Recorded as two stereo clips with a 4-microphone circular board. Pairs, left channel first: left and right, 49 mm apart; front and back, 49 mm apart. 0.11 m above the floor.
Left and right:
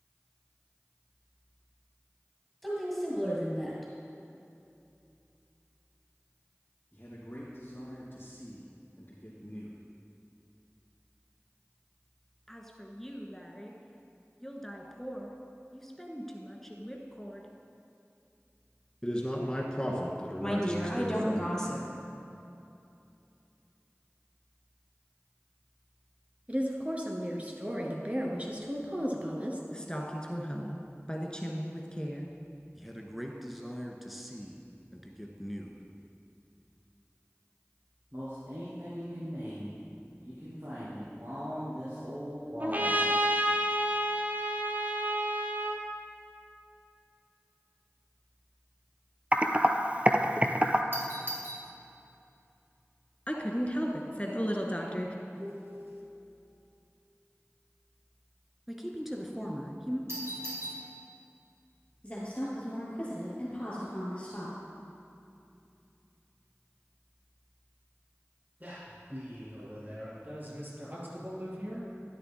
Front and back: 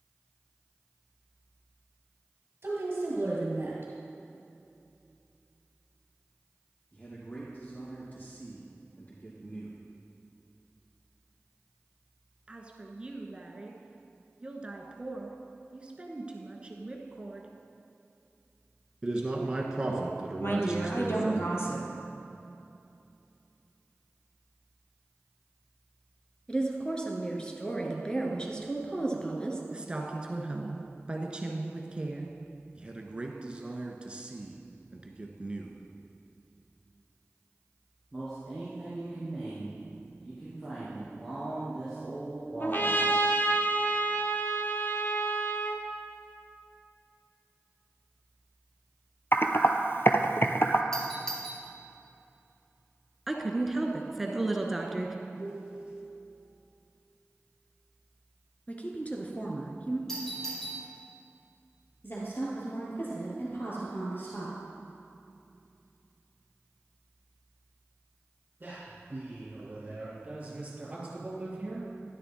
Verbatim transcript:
Something simpler than that. He had a great desire to see and to get new. As for you, Larry, you'll die poor. You spend too much in whipcord. It is not my profit that My arises dear, I don't therefrom. gossip. It is, of course, a mere story the bear wishes to impose upon us. The stockings were hung by the chimney with care. He had a great desire to see and to get new. Most anything you can name, you can find along this old wall. I couldn't help it, said the little doctor. By keeping to the former, he... Zenstone was more inquisitive and paused upon the spot. That being over there, does Mister Huxtable live here?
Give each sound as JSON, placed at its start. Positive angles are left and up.
{"t": 2.6, "sound": "a woman speaking", "azimuth_deg": 180, "distance_m": 1.9}
{"t": 6.9, "sound": "a man speaking", "azimuth_deg": 45, "distance_m": 3.5}
{"t": 12.5, "sound": "a woman speaking", "azimuth_deg": 165, "distance_m": 1.2}
{"t": 19.0, "sound": "a man speaking", "azimuth_deg": 135, "distance_m": 1.2}
{"t": 20.4, "sound": "a woman speaking", "azimuth_deg": 10, "distance_m": 2.5}
{"t": 26.5, "sound": "a woman speaking", "azimuth_deg": -55, "distance_m": 1.5}
{"t": 29.7, "sound": "a woman speaking", "azimuth_deg": 140, "distance_m": 1.2}
{"t": 32.8, "sound": "a man speaking", "azimuth_deg": -175, "distance_m": 1.2}
{"t": 38.1, "sound": "a man speaking", "azimuth_deg": -80, "distance_m": 4.5}
{"t": 42.6, "sound": "a trumpet", "azimuth_deg": -40, "distance_m": 0.9}
{"t": 49.3, "sound": "typing on a keyboard", "azimuth_deg": -30, "distance_m": 0.7}
{"t": 50.9, "sound": "a doorbell", "azimuth_deg": -75, "distance_m": 2.0}
{"t": 53.3, "sound": "a woman speaking", "azimuth_deg": 100, "distance_m": 1.1}
{"t": 55.4, "sound": "a piano", "azimuth_deg": -115, "distance_m": 1.7}
{"t": 58.7, "sound": "a woman speaking", "azimuth_deg": -10, "distance_m": 1.4}
{"t": 60.1, "sound": "a doorbell", "azimuth_deg": -80, "distance_m": 4.0}
{"t": 62.0, "sound": "a woman speaking", "azimuth_deg": 30, "distance_m": 2.0}
{"t": 68.6, "sound": "a man speaking", "azimuth_deg": -140, "distance_m": 4.0}
{"t": 70.2, "sound": "a woman speaking", "azimuth_deg": -125, "distance_m": 2.5}